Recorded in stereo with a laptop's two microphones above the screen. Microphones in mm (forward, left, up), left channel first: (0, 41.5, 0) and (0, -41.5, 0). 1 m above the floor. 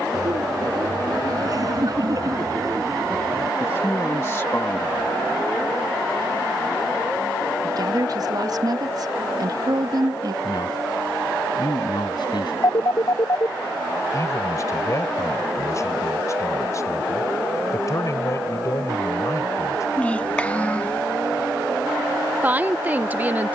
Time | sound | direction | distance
0.1 | laughter | 50° right (ahead or behind) | ?
3.6 | a man speaking | 35° left (ahead or behind) | ?
7.6 | a woman speaking | 50° right (ahead or behind) | ?
10.4 | a man speaking | 65° left (ahead or behind) | ?
12.6 | a phone ringing | 65° left (ahead or behind) | ?
14.1 | a man speaking | 40° left (ahead or behind) | ?
20.0 | a child speaking | 15° left (ahead or behind) | ?
22.4 | a woman speaking | 20° right (ahead or behind) | ?